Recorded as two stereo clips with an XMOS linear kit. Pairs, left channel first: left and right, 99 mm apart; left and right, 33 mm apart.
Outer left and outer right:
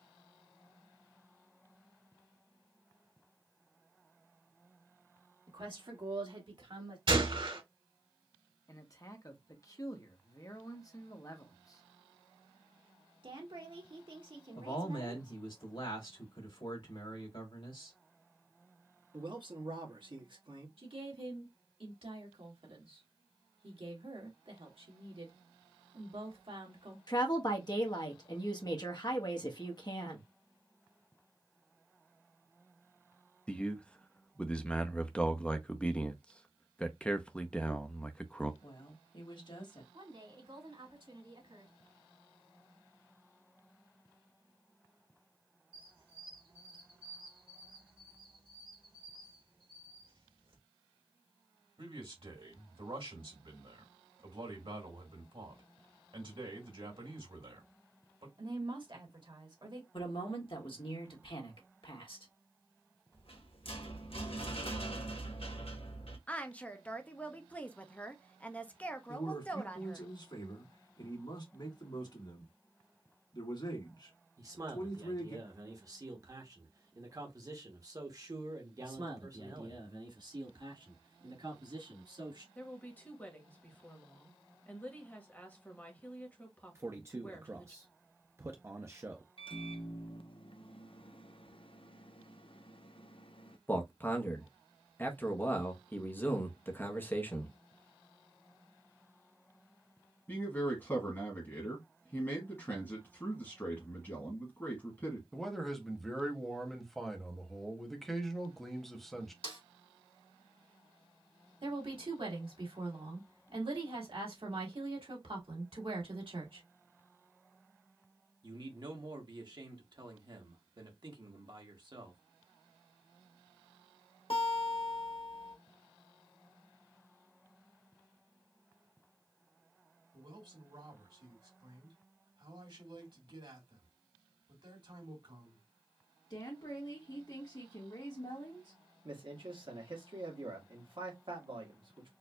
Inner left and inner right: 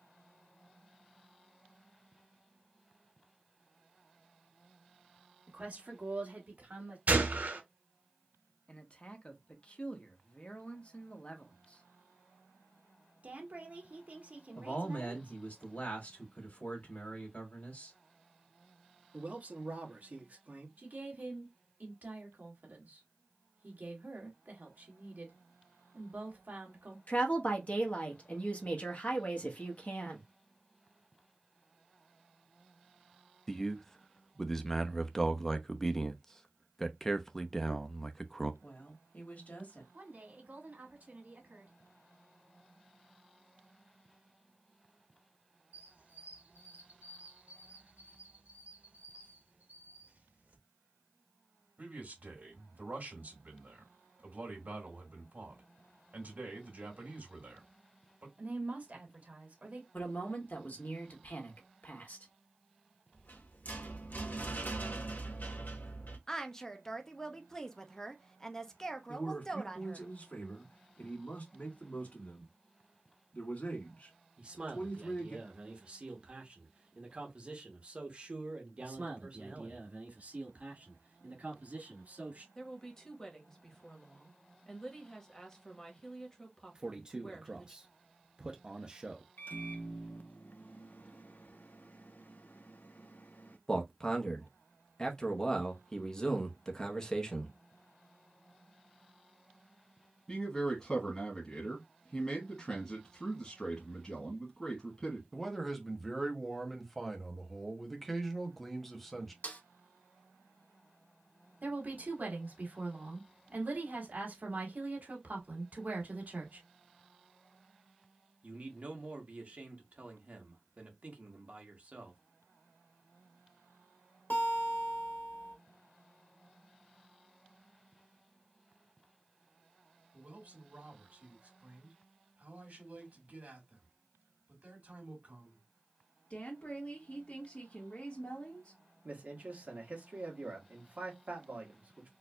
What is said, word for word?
The quest for gold had become a an attack of peculiar virulence and malevolence. Dan Brayley, he thinks he can of raise all money. Men, he was the last who could afford to marry a governess. The whelps and robbers, he exclaimed. She gave him entire confidence. He gave her the help she needed, and both found comfort. Travel by daylight and use major highways if you can. The youth, with his manner of dog-like obedience, got carefully down like a crow. Well, he was just a... One day, a golden opportunity occurred. Previous day, the Russians had been there. A bloody battle had been fought, and today the Japanese were there. But and they must advertise, or they... But a moment that was near to panic passed. I'm sure Dorothy will be pleased with her, and the Scarecrow will dote on her. There were a few points in his favor, and he must make the most of them. There was age. He smiled at the idea of any facile passion in the composition of so sure and gallant personality. Smiled at the idea of any facile passion in the composition of so... There will be two weddings before long, and Liddy has asked for my heliotrope popcorn. forty-two across. Put on a show. Falk pondered. After a while, he resumed the conversation. Being a very clever navigator, he made the transit through the Strait of Magellan with great rapidity. The weather has been very warm and fine on the whole, with occasional gleams of sunshine. There will be two weddings before long, and Liddy has asked for my heliotrope poplin to wear to the church. You need no more be ashamed of telling him than of thinking them by yourself. The whelps and robbers, he exclaimed. How I should like to get at them. But their time will come. Dan Brayley, he thinks he can raise melons? Miss Interest and a History of Europe in five fat volumes, which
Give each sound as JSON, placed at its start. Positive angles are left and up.
{"t": 5.5, "sound": "a woman speaking", "side_deg": -55, "distance_m": 1.7}
{"t": 7.1, "sound": "a gunshot", "side_deg": -70, "distance_m": 2.0}
{"t": 8.7, "sound": "a man speaking", "side_deg": 40, "distance_m": 1.0}
{"t": 13.2, "sound": "a woman speaking", "side_deg": -65, "distance_m": 1.5}
{"t": 14.6, "sound": "a man speaking", "side_deg": 60, "distance_m": 2.0}
{"t": 19.1, "sound": "a man speaking", "side_deg": -60, "distance_m": 1.4}
{"t": 20.8, "sound": "a woman speaking", "side_deg": -75, "distance_m": 1.6}
{"t": 27.1, "sound": "a woman speaking", "side_deg": 50, "distance_m": 1.0}
{"t": 33.5, "sound": "a man speaking", "side_deg": 10, "distance_m": 0.5}
{"t": 38.6, "sound": "a woman speaking", "side_deg": 55, "distance_m": 1.7}
{"t": 39.9, "sound": "a woman speaking", "side_deg": -65, "distance_m": 2.5}
{"t": 45.7, "sound": "a squeak", "side_deg": -70, "distance_m": 1.3}
{"t": 51.8, "sound": "a man speaking", "side_deg": -70, "distance_m": 2.0}
{"t": 58.4, "sound": "a woman speaking", "side_deg": -55, "distance_m": 1.7}
{"t": 59.9, "sound": "a man speaking", "side_deg": 65, "distance_m": 1.4}
{"t": 63.1, "sound": "a rattle", "side_deg": 85, "distance_m": 1.0}
{"t": 66.3, "sound": "a woman speaking", "side_deg": 15, "distance_m": 0.7}
{"t": 69.1, "sound": "a man speaking", "side_deg": 50, "distance_m": 2.0}
{"t": 74.4, "sound": "a man speaking", "side_deg": -40, "distance_m": 1.2}
{"t": 78.8, "sound": "a man speaking", "side_deg": -55, "distance_m": 2.5}
{"t": 82.5, "sound": "a woman speaking", "side_deg": 15, "distance_m": 1.3}
{"t": 86.8, "sound": "a man speaking", "side_deg": -30, "distance_m": 0.5}
{"t": 89.4, "sound": "a microwave", "side_deg": 70, "distance_m": 0.5}
{"t": 93.7, "sound": "a man speaking", "side_deg": 20, "distance_m": 0.8}
{"t": 100.3, "sound": "a man speaking", "side_deg": 20, "distance_m": 1.4}
{"t": 105.3, "sound": "a man speaking", "side_deg": 0, "distance_m": 1.1}
{"t": 109.4, "sound": "a snare drum", "side_deg": 75, "distance_m": 1.8}
{"t": 111.6, "sound": "a woman speaking", "side_deg": -75, "distance_m": 2.0}
{"t": 118.4, "sound": "a man speaking", "side_deg": -55, "distance_m": 1.3}
{"t": 124.3, "sound": "a guitar", "side_deg": 80, "distance_m": 1.4}
{"t": 130.1, "sound": "a man speaking", "side_deg": -60, "distance_m": 2.0}
{"t": 136.3, "sound": "a woman speaking", "side_deg": 50, "distance_m": 1.4}
{"t": 139.1, "sound": "a man speaking", "side_deg": -60, "distance_m": 1.5}